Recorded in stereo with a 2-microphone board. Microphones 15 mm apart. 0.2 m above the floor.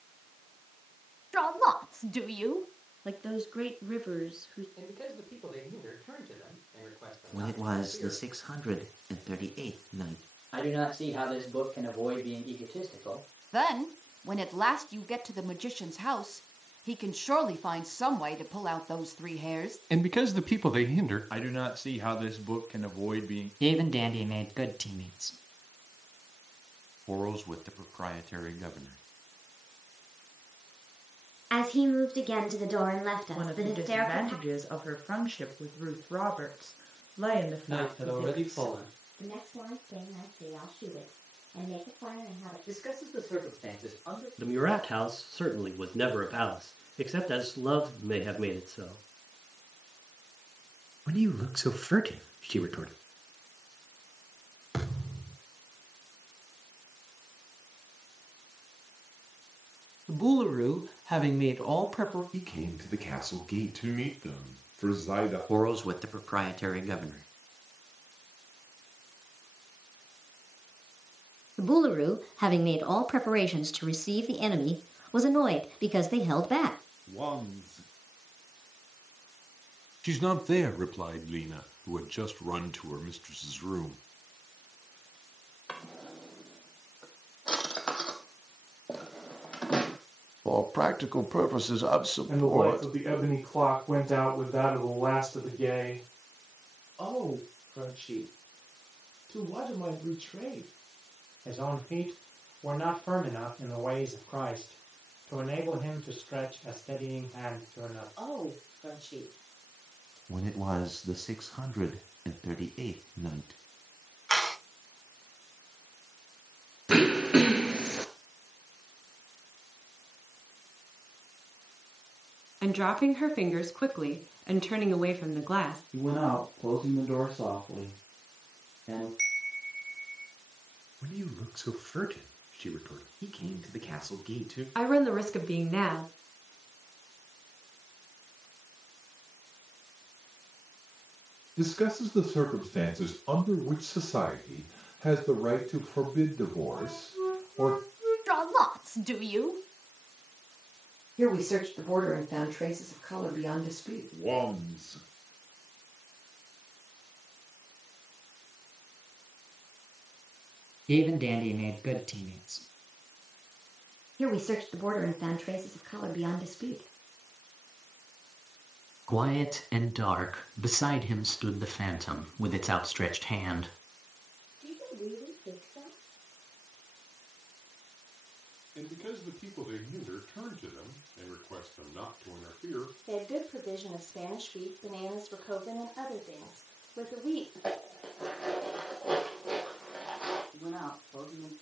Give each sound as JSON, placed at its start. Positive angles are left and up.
{"t": 1.3, "sound": "a woman speaking", "side_deg": 20, "distance_m": 1.0}
{"t": 3.0, "sound": "a woman speaking", "side_deg": -50, "distance_m": 2.5}
{"t": 4.8, "sound": "a man speaking", "side_deg": 10, "distance_m": 7.5}
{"t": 7.3, "sound": "a man speaking", "side_deg": -40, "distance_m": 2.0}
{"t": 10.5, "sound": "a man speaking", "side_deg": 75, "distance_m": 8.0}
{"t": 13.5, "sound": "a woman speaking", "side_deg": 10, "distance_m": 1.0}
{"t": 19.9, "sound": "a man speaking", "side_deg": 15, "distance_m": 1.0}
{"t": 21.3, "sound": "a man speaking", "side_deg": 0, "distance_m": 1.3}
{"t": 23.6, "sound": "a man speaking", "side_deg": 30, "distance_m": 1.3}
{"t": 27.1, "sound": "a man speaking", "side_deg": 0, "distance_m": 1.2}
{"t": 31.5, "sound": "a woman speaking", "side_deg": 60, "distance_m": 3.0}
{"t": 33.4, "sound": "a woman speaking", "side_deg": 55, "distance_m": 3.0}
{"t": 37.7, "sound": "a man speaking", "side_deg": 55, "distance_m": 4.5}
{"t": 39.2, "sound": "a woman speaking", "side_deg": 80, "distance_m": 6.0}
{"t": 42.7, "sound": "a man speaking", "side_deg": 55, "distance_m": 9.5}
{"t": 44.4, "sound": "a man speaking", "side_deg": -50, "distance_m": 1.9}
{"t": 51.1, "sound": "a man speaking", "side_deg": -10, "distance_m": 2.0}
{"t": 54.7, "sound": "a thud", "side_deg": 25, "distance_m": 6.0}
{"t": 60.1, "sound": "a woman speaking", "side_deg": -15, "distance_m": 1.7}
{"t": 62.3, "sound": "a man speaking", "side_deg": 15, "distance_m": 4.0}
{"t": 65.5, "sound": "a man speaking", "side_deg": -5, "distance_m": 1.9}
{"t": 71.6, "sound": "a woman speaking", "side_deg": 45, "distance_m": 1.5}
{"t": 77.1, "sound": "a man speaking", "side_deg": 0, "distance_m": 1.3}
{"t": 80.0, "sound": "a man speaking", "side_deg": -30, "distance_m": 1.0}
{"t": 85.7, "sound": "a drawer", "side_deg": 80, "distance_m": 1.9}
{"t": 90.5, "sound": "a man speaking", "side_deg": 0, "distance_m": 1.1}
{"t": 92.3, "sound": "a man speaking", "side_deg": 55, "distance_m": 6.5}
{"t": 97.0, "sound": "a woman speaking", "side_deg": 75, "distance_m": 4.5}
{"t": 101.5, "sound": "a man speaking", "side_deg": 75, "distance_m": 6.0}
{"t": 108.2, "sound": "a woman speaking", "side_deg": 10, "distance_m": 6.0}
{"t": 110.3, "sound": "a man speaking", "side_deg": 0, "distance_m": 1.3}
{"t": 114.3, "sound": "a camera shutter", "side_deg": 55, "distance_m": 6.5}
{"t": 116.9, "sound": "throat clearing", "side_deg": -65, "distance_m": 0.9}
{"t": 122.6, "sound": "a woman speaking", "side_deg": 45, "distance_m": 2.0}
{"t": 125.9, "sound": "a man speaking", "side_deg": 70, "distance_m": 4.0}
{"t": 129.2, "sound": "a chime", "side_deg": -15, "distance_m": 3.5}
{"t": 131.0, "sound": "a man speaking", "side_deg": 5, "distance_m": 3.0}
{"t": 133.2, "sound": "a man speaking", "side_deg": -20, "distance_m": 3.0}
{"t": 134.8, "sound": "a woman speaking", "side_deg": 50, "distance_m": 2.5}
{"t": 141.6, "sound": "a man speaking", "side_deg": -15, "distance_m": 4.0}
{"t": 146.8, "sound": "a flute", "side_deg": 45, "distance_m": 4.0}
{"t": 148.3, "sound": "a woman speaking", "side_deg": 10, "distance_m": 1.4}
{"t": 151.2, "sound": "a woman speaking", "side_deg": 35, "distance_m": 5.5}
{"t": 154.1, "sound": "a man speaking", "side_deg": -20, "distance_m": 4.0}
{"t": 160.9, "sound": "a man speaking", "side_deg": -45, "distance_m": 4.0}
{"t": 164.2, "sound": "a woman speaking", "side_deg": 5, "distance_m": 2.0}
{"t": 169.1, "sound": "a man speaking", "side_deg": 35, "distance_m": 2.0}
{"t": 174.6, "sound": "a woman speaking", "side_deg": 45, "distance_m": 8.5}
{"t": 178.8, "sound": "a man speaking", "side_deg": 10, "distance_m": 6.0}
{"t": 183.1, "sound": "a woman speaking", "side_deg": 25, "distance_m": 6.0}
{"t": 187.6, "sound": "dishes clattering", "side_deg": 65, "distance_m": 6.5}
{"t": 190.5, "sound": "a man speaking", "side_deg": 65, "distance_m": 9.0}